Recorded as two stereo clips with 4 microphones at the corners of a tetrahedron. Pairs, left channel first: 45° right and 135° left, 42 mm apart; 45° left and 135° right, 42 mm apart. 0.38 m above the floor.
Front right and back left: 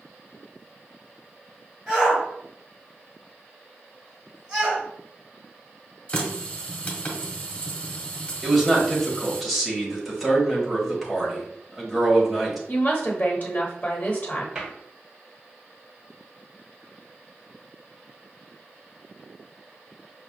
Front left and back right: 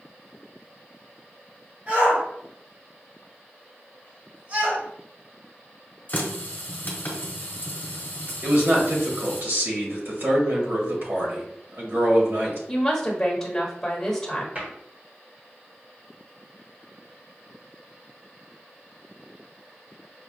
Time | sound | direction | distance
1.9 | a shout | 150° right | 1.9 m
6.1 | a running tap | 10° left | 1.1 m
8.4 | a man speaking | 135° right | 1.4 m
12.7 | a woman speaking | 30° right | 1.1 m
14.6 | a cupboard door | 155° right | 1.6 m